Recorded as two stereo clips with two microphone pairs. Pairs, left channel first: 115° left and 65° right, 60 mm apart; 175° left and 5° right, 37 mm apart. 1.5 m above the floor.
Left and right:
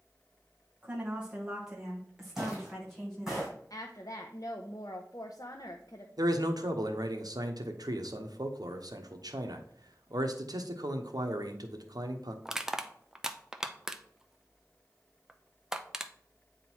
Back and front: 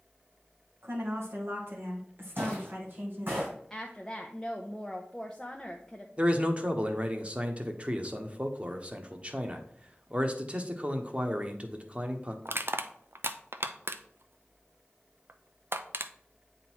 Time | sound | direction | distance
0.8 | a woman speaking | 5° left | 1.8 m
2.4 | footsteps | 20° left | 4 m
3.7 | a woman speaking | 95° left | 0.7 m
6.2 | a man speaking | 65° right | 1.0 m
12.4 | crushing | 15° left | 0.5 m